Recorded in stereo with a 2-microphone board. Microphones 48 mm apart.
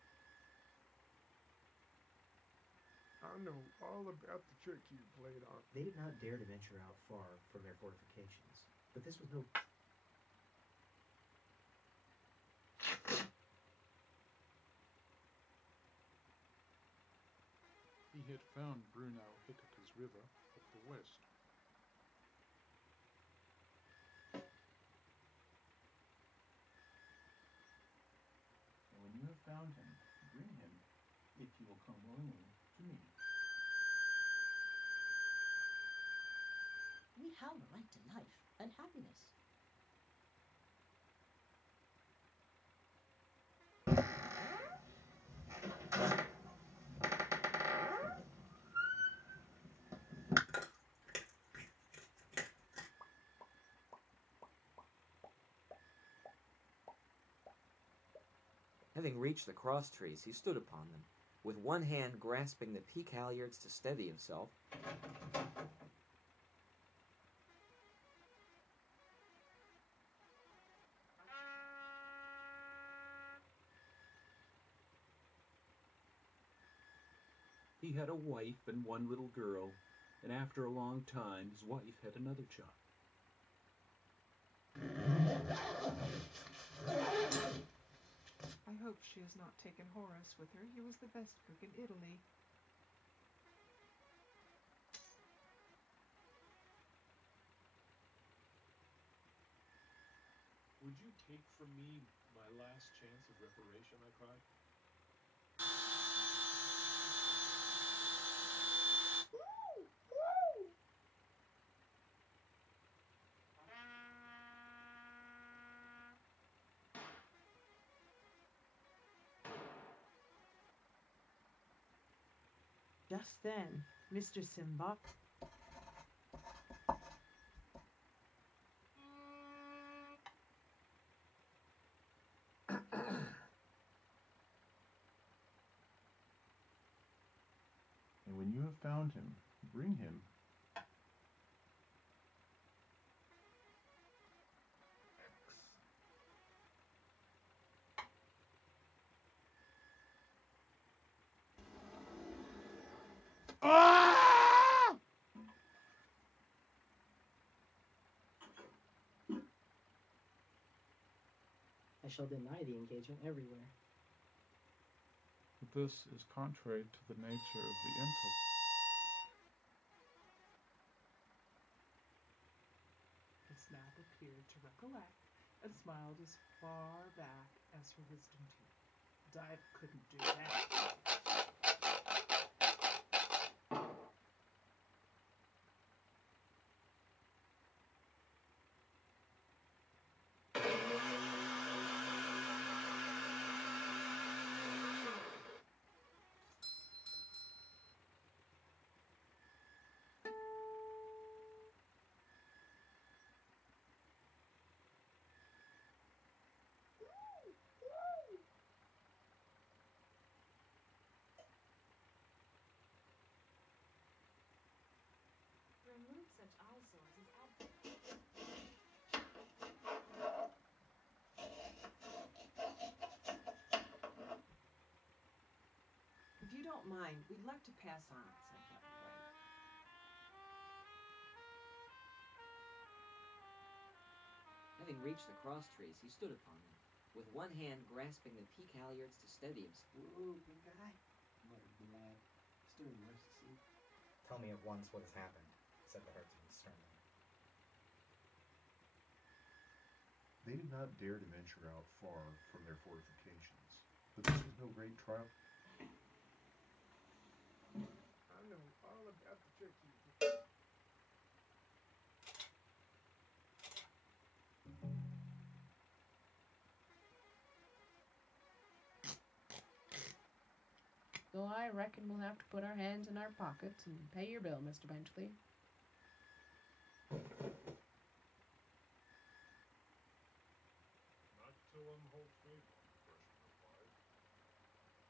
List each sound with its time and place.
3.2 s a man speaking: 20° right (ahead or behind), 0.5 m
5.7 s a man speaking: 50° right (ahead or behind), 2 m
9.6 s breaking glass: 35° right (ahead or behind), 1.6 m
12.8 s tape being pulled: 50° left (ahead or behind), 2.5 m
18.1 s a man speaking: 10° right (ahead or behind), 0.6 m
24.3 s a snare drum: 5° left (ahead or behind), 3 m
28.9 s a man speaking: 45° right (ahead or behind), 1.8 m
33.2 s a violin: centre (ahead or behind), 2.5 m
37.2 s a man speaking: 10° right (ahead or behind), 0.9 m
43.9 s a door slam: 75° right (ahead or behind), 0.8 m
50.5 s chewing: centre (ahead or behind), 2.5 m
53.0 s a pop: 65° left (ahead or behind), 0.7 m
59.0 s a man speaking: 75° right (ahead or behind), 0.5 m
64.7 s a rattle: 25° left (ahead or behind), 2.5 m
71.2 s a trumpet: 50° left (ahead or behind), 2.5 m
77.8 s a man speaking: 25° right (ahead or behind), 0.6 m
84.8 s a zipper: centre (ahead or behind), 1.1 m
88.7 s a woman speaking: 35° left (ahead or behind), 0.8 m
94.9 s a dropped coin: 20° left (ahead or behind), 1.0 m
100.8 s a man speaking: 10° left (ahead or behind), 2.5 m
105.6 s a bell: 40° right (ahead or behind), 1.5 m
109.3 s a bird: 65° left (ahead or behind), 0.9 m
113.6 s a trumpet: centre (ahead or behind), 3 m
116.9 s a gunshot: 30° left (ahead or behind), 0.7 m
123.1 s a woman speaking: 25° left (ahead or behind), 0.5 m
125.0 s writing: 5° left (ahead or behind), 2.5 m
128.9 s a violin: centre (ahead or behind), 3 m
130.3 s tapping: 5° right (ahead or behind), 0.7 m
132.7 s throat clearing: 30° left (ahead or behind), 0.5 m
138.3 s a man speaking: 10° left (ahead or behind), 0.6 m
140.8 s tapping: 15° left (ahead or behind), 1.9 m
145.2 s whispering: 50° left (ahead or behind), 0.7 m
148.0 s tapping: 20° right (ahead or behind), 2 m
151.6 s a sliding door: 5° right (ahead or behind), 0.9 m
153.6 s a scream: centre (ahead or behind), 0.5 m
155.3 s a toilet flushing: 30° right (ahead or behind), 1.1 m
162.0 s a man speaking: 10° left (ahead or behind), 2.5 m
165.6 s a man speaking: 45° right (ahead or behind), 0.6 m
167.3 s a violin: 50° left (ahead or behind), 2 m
173.5 s a woman speaking: 60° left (ahead or behind), 0.7 m
180.2 s an alarm clock: 25° right (ahead or behind), 0.5 m
183.7 s an explosion: 10° right (ahead or behind), 1.9 m
190.5 s a blender: 5° right (ahead or behind), 1.2 m
196.4 s a doorbell: 10° left (ahead or behind), 3 m
200.2 s a guitar: 50° left (ahead or behind), 1.4 m
207.0 s a bird: 70° left (ahead or behind), 1.8 m
211.4 s a cowbell: 40° right (ahead or behind), 2 m
215.8 s a woman speaking: 35° right (ahead or behind), 2 m
217.6 s chopping: 10° left (ahead or behind), 1.4 m
224.5 s a whoosh: 30° left (ahead or behind), 2.5 m
226.4 s a woman speaking: 5° left (ahead or behind), 1.8 m
228.2 s a trumpet: 5° left (ahead or behind), 2.5 m
234.8 s a man speaking: 10° left (ahead or behind), 1.8 m
239.9 s a man speaking: 15° left (ahead or behind), 3 m
244.2 s a man speaking: 55° left (ahead or behind), 2.5 m
250.4 s a man speaking: 55° right (ahead or behind), 1.3 m
254.2 s a door slam: 15° right (ahead or behind), 0.6 m
255.7 s footsteps: 30° right (ahead or behind), 1.7 m; by 258.1 s 5° left (ahead or behind), 2.5 m
258.3 s a man speaking: 25° right (ahead or behind), 1.6 m
260.2 s a cowbell: 10° right (ahead or behind), 0.7 m
262.2 s a camera shutter: 15° right (ahead or behind), 2 m
264.6 s a ringtone: 55° left (ahead or behind), 0.8 m
269.0 s tape being pulled: 25° right (ahead or behind), 0.5 m
271.3 s a woman speaking: 20° right (ahead or behind), 0.8 m
277.1 s crumpling: 40° right (ahead or behind), 0.6 m
281.3 s a man speaking: 15° left (ahead or behind), 3 m